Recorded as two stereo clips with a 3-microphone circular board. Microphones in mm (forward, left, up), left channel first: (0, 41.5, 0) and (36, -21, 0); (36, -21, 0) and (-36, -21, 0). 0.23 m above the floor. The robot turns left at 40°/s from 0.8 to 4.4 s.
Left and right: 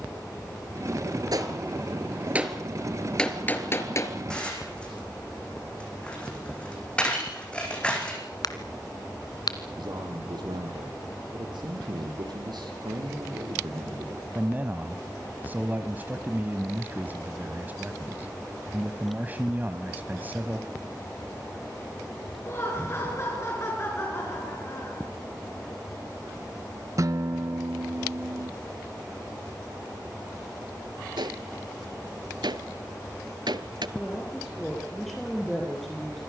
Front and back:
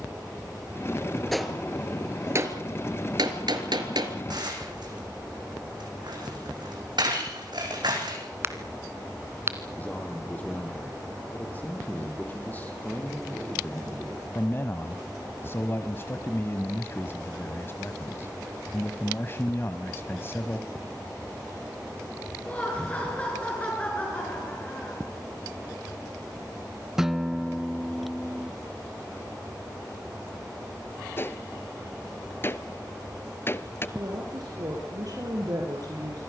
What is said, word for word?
Menov, Solite instructed me in the mysteries of the various weapons, and with the Martian young I spent several... Throughout this work, we shall endeavor to use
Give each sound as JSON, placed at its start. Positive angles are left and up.
{"t": 1.3, "sound": "a gunshot", "azimuth_deg": -85, "distance_m": 3.0}
{"t": 4.3, "sound": "dishes clattering", "azimuth_deg": -160, "distance_m": 8.5}
{"t": 8.4, "sound": "a crack", "azimuth_deg": 130, "distance_m": 2.0}
{"t": 9.8, "sound": "a man speaking", "azimuth_deg": -65, "distance_m": 6.5}
{"t": 14.3, "sound": "a man speaking", "azimuth_deg": -20, "distance_m": 1.6}
{"t": 22.5, "sound": "laughter", "azimuth_deg": 70, "distance_m": 4.5}
{"t": 27.0, "sound": "a guitar", "azimuth_deg": -95, "distance_m": 0.6}
{"t": 31.2, "sound": "a gunshot", "azimuth_deg": -60, "distance_m": 1.0}
{"t": 34.0, "sound": "a woman speaking", "azimuth_deg": -150, "distance_m": 6.0}